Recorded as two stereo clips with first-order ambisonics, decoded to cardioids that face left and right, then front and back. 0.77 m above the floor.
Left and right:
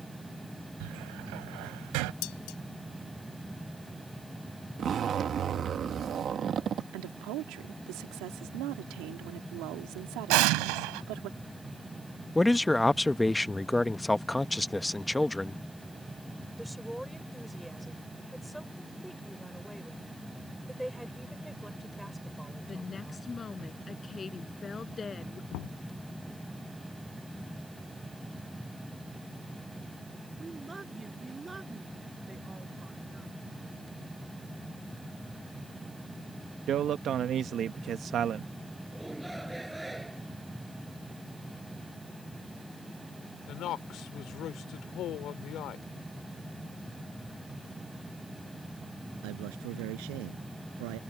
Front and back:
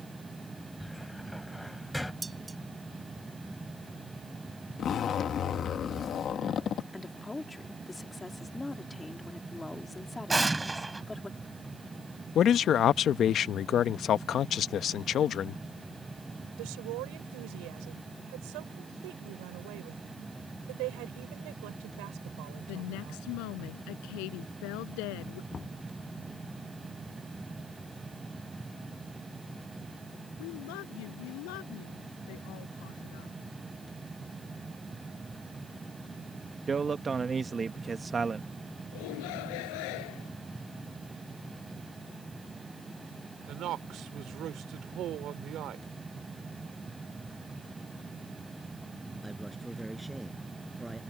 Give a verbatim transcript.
And of poetry, the success is not attained when it lulls and satisfies, but when... What is your observation regarding self-consciousness in children? The sorority enthusiasm had so completely run away with them that they had even neglected basketball. The next moment, a Katie fell dead. We love you, we love you, they all talked out. Joe looked on uneasily but kept silent. An ox was roasted whole on the eye. I blushed for very shame, for I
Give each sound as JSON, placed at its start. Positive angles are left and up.
{"t": 0.8, "sound": "a cupboard door", "azimuth_deg": -85}
{"t": 2.2, "sound": "dishes clattering", "azimuth_deg": 100}
{"t": 4.8, "sound": "a zipper", "azimuth_deg": -45}
{"t": 6.9, "sound": "a woman speaking", "azimuth_deg": -80}
{"t": 10.3, "sound": "an explosion", "azimuth_deg": -100}
{"t": 12.3, "sound": "a man speaking", "azimuth_deg": 10}
{"t": 16.6, "sound": "a woman speaking", "azimuth_deg": 180}
{"t": 22.7, "sound": "a woman speaking", "azimuth_deg": 20}
{"t": 25.5, "sound": "knocking", "azimuth_deg": 75}
{"t": 30.4, "sound": "a woman speaking", "azimuth_deg": -10}
{"t": 36.7, "sound": "a man speaking", "azimuth_deg": -120}
{"t": 38.9, "sound": "a shout", "azimuth_deg": -5}
{"t": 43.5, "sound": "a man speaking", "azimuth_deg": 135}
{"t": 49.2, "sound": "a man speaking", "azimuth_deg": -95}